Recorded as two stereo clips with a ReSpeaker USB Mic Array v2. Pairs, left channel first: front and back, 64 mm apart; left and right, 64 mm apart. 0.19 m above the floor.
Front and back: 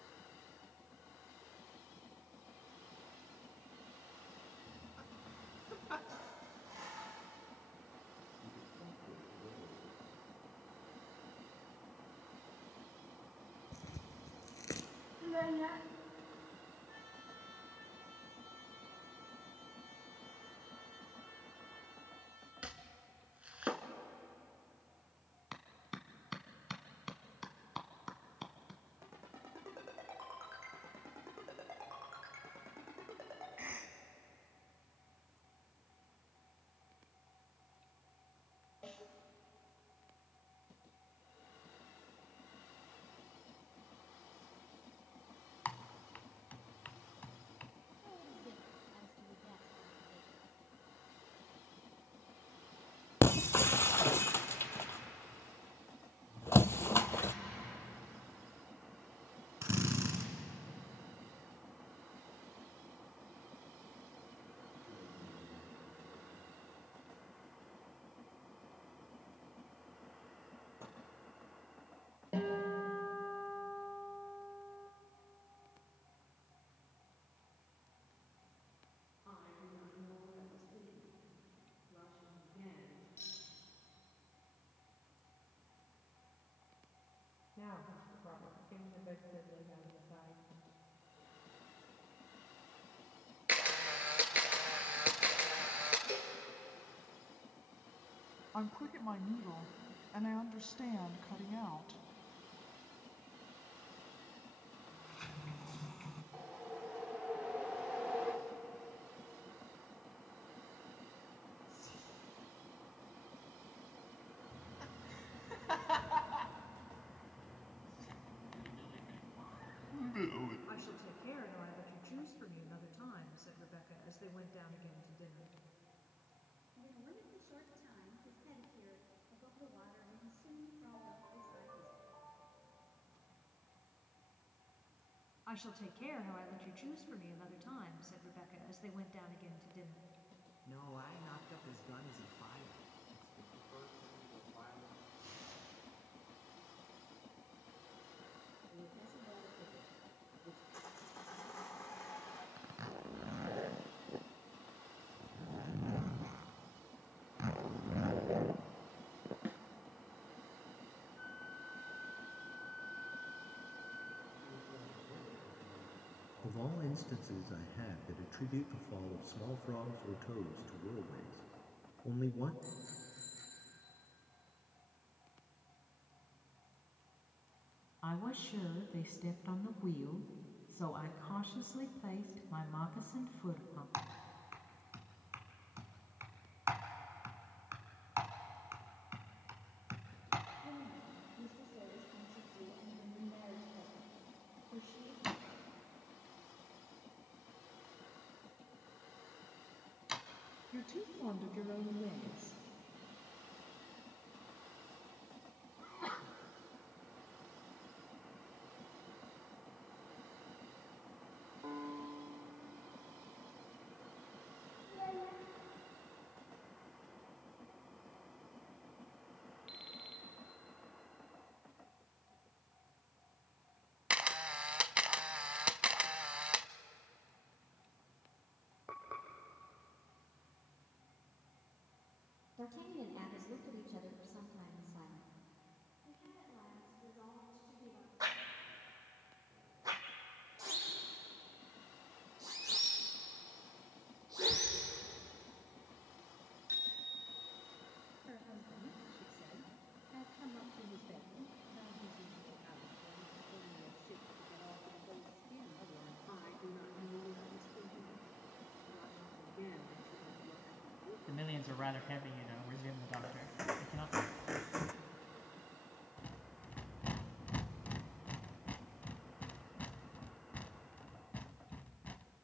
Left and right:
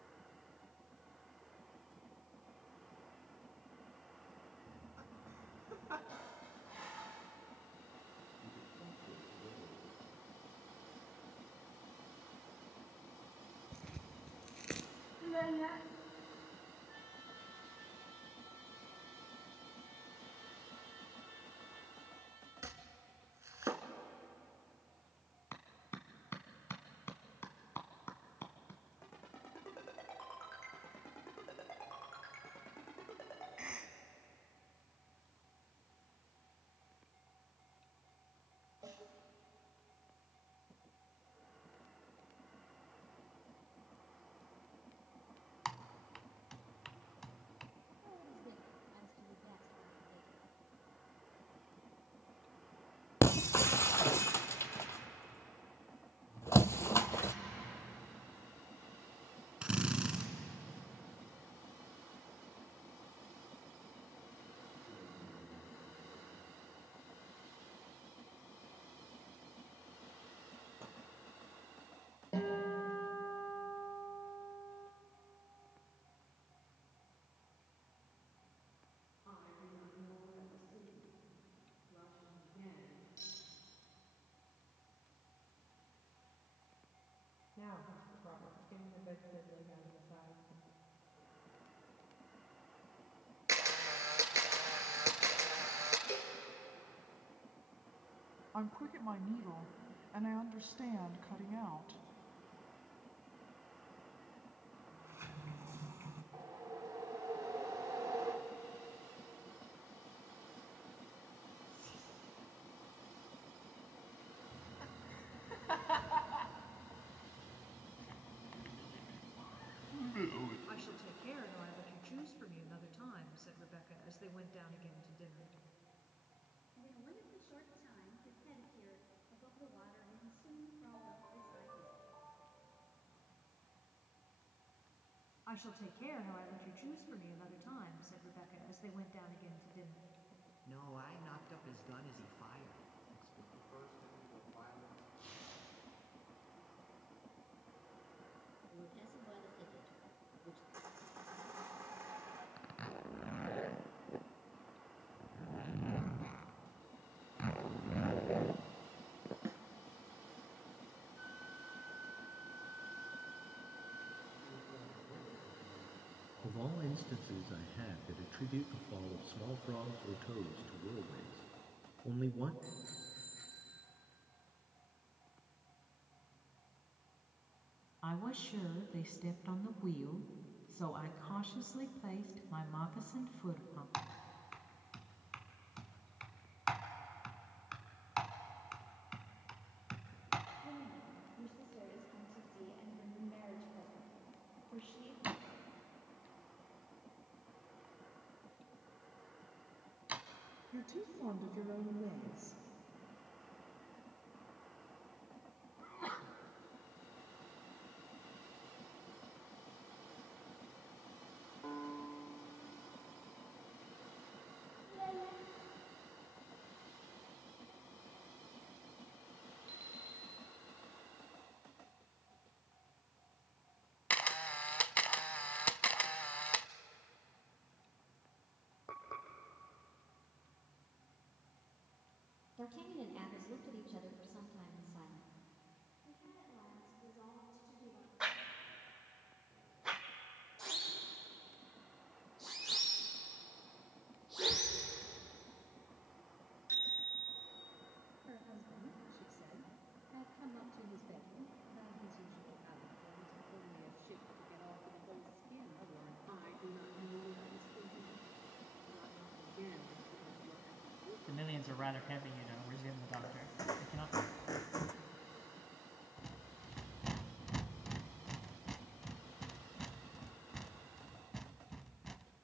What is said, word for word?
Banyak. Now, Robert, give him the bed to lay down inside. I'm quick at my needle, and I understand cutting out. I shall take care that I let you choose for me another time, said Rebecca as they went down again to dinner. And in a wonderfully short time, his pet appeared above the water, and he soon crawled up beside his bed. I shall take care how I let you choose for me another time, said Rebecca as they went down again to dinner. No, I knocked up his gun as he fired. Stick the first thing to a pilot. It would pass a bottle ticket, which... Of all instances I have that attribute the fall of small frogs or toads to whirlwinds, only one... I was sure they stepped on the wheel, so I cautiously placed my moccasined foot upon it. Oh no, your sister is come to see and bring you marriage present, for she... You're too fond of your own ways. D'Artagnan and Athos looked at each other for some time in silence. They had at last resolved to give up. Her husband, she said, had come up to his bedroom about his usual hour, for he took only a shift to get off with a whole skin of yarn. I do not know what I was thinking. Blushing again, I should have blushed before. The millions are rather heavy, you know, resumed the doctor. I cannot...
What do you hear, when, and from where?
4.7 s laughter: 70° right, 1.4 m
6.1 s dishes clattering: 160° left, 6 m
8.4 s a man speaking: 155° left, 4.5 m
13.7 s tearing paper: 15° left, 1.0 m
15.2 s a child speaking: 160° left, 0.8 m
16.9 s a trumpet: 140° left, 8 m
22.6 s chopping: 115° right, 1.6 m
25.5 s a clap: 95° left, 1.4 m
29.0 s a ringtone: 140° left, 6 m
33.6 s a cough: 150° right, 1.3 m
38.8 s a snare drum: 75° right, 5.5 m
45.6 s typing on a keyboard: 15° left, 0.6 m
47.9 s a woman speaking: 85° right, 4.5 m
53.2 s breaking glass: 50° left, 0.7 m
59.6 s a drill: 160° right, 1.7 m
64.7 s a man speaking: straight behind, 8.5 m
70.8 s a microwave: 135° right, 4 m
72.3 s a guitar: 125° left, 5 m
79.2 s a woman speaking: 85° left, 9.5 m
83.2 s cutlery clinking: 55° left, 3.5 m
87.6 s a woman speaking: 50° left, 5 m
93.5 s a camera shutter: 120° right, 3 m
96.1 s a cowbell: 140° left, 2.5 m
98.5 s a woman speaking: 60° right, 1.1 m
104.9 s a sliding door: 80° right, 1.3 m
106.3 s a whoosh: 110° right, 3 m
111.7 s whispering: 30° left, 4.5 m
114.5 s laughter: 70° left, 1.2 m
120.7 s a woman speaking: 15° left, 2.5 m
126.8 s a woman speaking: 145° left, 4 m
130.9 s a ringtone: 160° left, 9.5 m
135.5 s a woman speaking: 80° left, 1.9 m
140.7 s a man speaking: 30° left, 2.5 m
143.5 s a man speaking: 65° left, 7.5 m
145.2 s tearing paper: 160° left, 7 m
148.7 s a woman speaking: 175° left, 3.5 m
150.7 s sawing: 40° right, 3 m
152.6 s a zipper: 155° left, 0.6 m
159.4 s a snare drum: 125° right, 0.8 m
161.2 s a flute: 20° right, 0.8 m
164.3 s a man speaking: 160° left, 5 m
166.4 s a man speaking: 30° right, 2 m
172.6 s a bicycle bell: 165° right, 7.5 m
178.0 s a woman speaking: 35° left, 1.9 m
183.9 s typing on a keyboard: 170° left, 1.5 m
190.6 s a woman speaking: 165° left, 6.5 m
195.2 s a door slam: 105° right, 1.1 m
200.7 s a woman speaking: 75° right, 4 m
205.8 s a sneeze: 50° left, 1.3 m
211.6 s a piano: 155° left, 1.4 m
214.9 s a child speaking: 10° right, 3 m
219.7 s an alarm clock: 100° left, 3 m
224.1 s a camera shutter: 130° left, 0.5 m
228.9 s frying: 115° left, 4 m
232.6 s a woman speaking: 160° right, 6.5 m
236.1 s a woman speaking: 70° left, 9.5 m
238.2 s a whoosh: 170° right, 1.7 m
240.6 s a siren: 170° left, 7.5 m; by 244.8 s 175° right, 5 m
246.7 s a bicycle bell: 140° left, 4.5 m
248.3 s a woman speaking: 105° right, 3.5 m
253.5 s a woman speaking: 45° right, 3 m
256.3 s a woman speaking: 45° right, 3.5 m
261.3 s a man speaking: 40° left, 1.1 m
263.1 s a squeak: 100° left, 1.0 m
266.2 s a rattle: 15° left, 0.7 m